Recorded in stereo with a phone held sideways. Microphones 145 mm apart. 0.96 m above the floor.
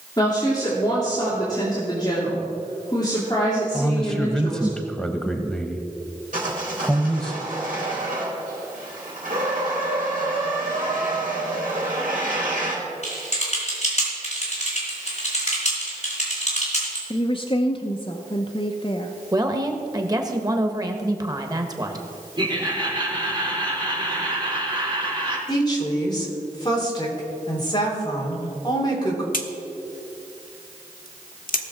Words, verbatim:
Malchus at once sought the tent of the general, who was surprised at seeing him. Ah, Monsieur Vincent, cried the great lady. Holmes. He restrained himself and played fair. Well, Aunt, I guess you won over Anthony Pye, that's what. Peach leaves, fustic, and saffron all make a good...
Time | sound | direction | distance
0.2 | a woman speaking | 30° left (ahead or behind) | 2.5 m
3.7 | a man speaking | 5° left (ahead or behind) | 1.1 m
6.3 | sawing | 65° right (ahead or behind) | 3.5 m
13.0 | typing on a keyboard | 50° left (ahead or behind) | 3.5 m
17.1 | a woman speaking | 40° left (ahead or behind) | 0.7 m
19.3 | a woman speaking | 25° right (ahead or behind) | 1.3 m
22.4 | laughter | 35° right (ahead or behind) | 3 m
25.5 | a woman speaking | 30° left (ahead or behind) | 3 m
29.3 | a crack | 70° left (ahead or behind) | 1.0 m